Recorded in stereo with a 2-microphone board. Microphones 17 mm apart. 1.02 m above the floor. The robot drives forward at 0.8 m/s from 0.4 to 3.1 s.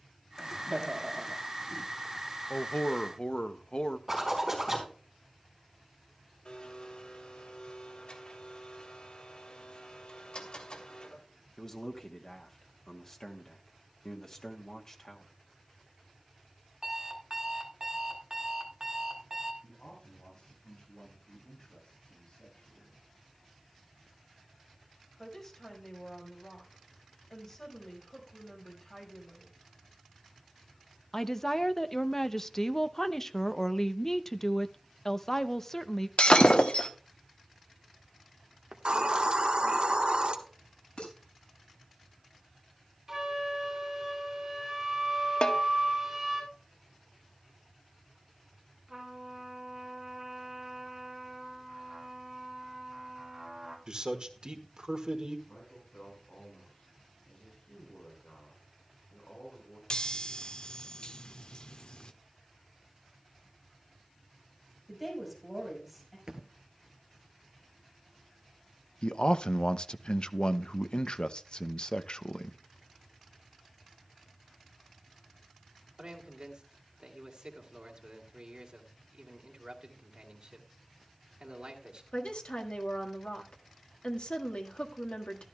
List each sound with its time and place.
0.4 s laughter: 60° right (ahead or behind), 1.2 m; by 1.4 s 45° right (ahead or behind), 1.4 m
2.5 s a man speaking: 80° left, 0.5 m; by 4.0 s 45° left (ahead or behind), 0.7 m
4.1 s a zipper: 25° right (ahead or behind), 4.5 m
6.5 s a blender: 70° left (ahead or behind), 2.5 m
11.6 s a man speaking: 35° left (ahead or behind), 1.0 m
16.8 s an alarm clock: 40° right (ahead or behind), 1.8 m
19.6 s a man speaking: 45° left (ahead or behind), 6.5 m
25.2 s a woman speaking: 20° left (ahead or behind), 5 m
31.1 s a woman speaking: 15° left (ahead or behind), 0.6 m
36.2 s breaking glass: 80° left, 1.1 m
38.7 s a hiss: 80° right, 1.4 m
41.0 s dishes clattering: 70° left (ahead or behind), 6.5 m
43.1 s a flute: 30° right (ahead or behind), 6 m
45.4 s a snare drum: 55° left (ahead or behind), 0.8 m
48.9 s a trumpet: 30° right (ahead or behind), 3 m
53.9 s a man speaking: 45° right (ahead or behind), 1.4 m
55.5 s a man speaking: 45° left (ahead or behind), 5 m
59.9 s a chime: 55° left (ahead or behind), 0.9 m
64.9 s a woman speaking: 10° right (ahead or behind), 5.5 m
66.3 s a thud: 50° right (ahead or behind), 1.4 m
69.0 s a man speaking: 50° left (ahead or behind), 0.6 m
76.0 s a man speaking: 60° right (ahead or behind), 2.5 m
82.1 s a woman speaking: 80° left, 1.8 m